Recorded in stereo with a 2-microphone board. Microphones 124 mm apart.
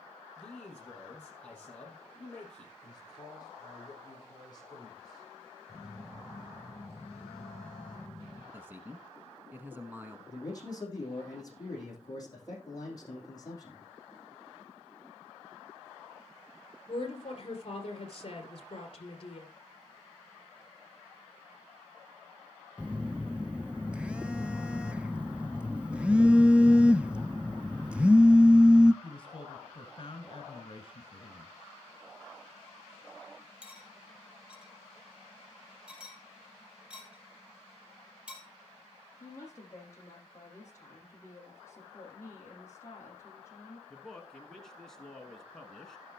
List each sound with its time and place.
0.4 s a man speaking: 10° left (ahead or behind), 5 m
2.8 s a man speaking: 35° left (ahead or behind), 5.5 m
5.7 s a phone buzzing: 50° left (ahead or behind), 8 m
8.5 s a man speaking: 15° right (ahead or behind), 1.0 m
10.3 s a man speaking: 30° left (ahead or behind), 5.5 m
16.9 s a woman speaking: 45° left (ahead or behind), 2.5 m
22.8 s a phone buzzing: 10° right (ahead or behind), 0.5 m
29.0 s a woman speaking: 45° left (ahead or behind), 1.6 m
33.6 s cutlery clinking: 10° right (ahead or behind), 2.5 m
39.2 s a woman speaking: 20° left (ahead or behind), 5.5 m
43.9 s a man speaking: 5° left (ahead or behind), 1.2 m